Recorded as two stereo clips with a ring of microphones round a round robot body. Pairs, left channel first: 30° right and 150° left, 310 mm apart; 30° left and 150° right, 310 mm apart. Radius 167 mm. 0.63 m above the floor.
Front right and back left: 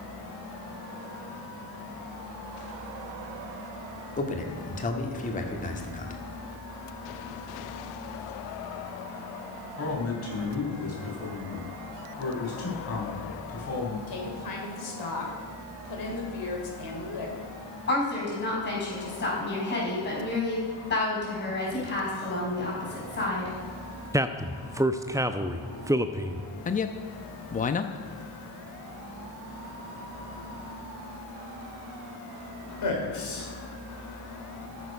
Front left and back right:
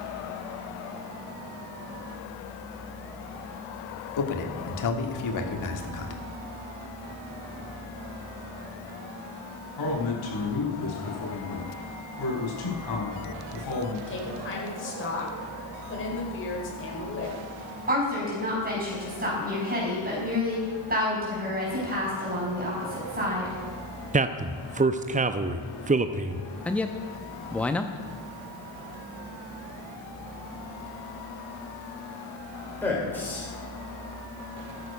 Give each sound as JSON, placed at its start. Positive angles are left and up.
{"t": 4.2, "sound": "a man speaking", "azimuth_deg": 35, "distance_m": 1.6}
{"t": 9.8, "sound": "a man speaking", "azimuth_deg": 15, "distance_m": 4.5}
{"t": 14.1, "sound": "a woman speaking", "azimuth_deg": -20, "distance_m": 3.0}
{"t": 17.9, "sound": "a woman speaking", "azimuth_deg": -90, "distance_m": 4.5}
{"t": 24.1, "sound": "a man speaking", "azimuth_deg": -145, "distance_m": 0.5}
{"t": 26.6, "sound": "a man speaking", "azimuth_deg": -50, "distance_m": 0.6}
{"t": 32.8, "sound": "a man speaking", "azimuth_deg": -55, "distance_m": 3.5}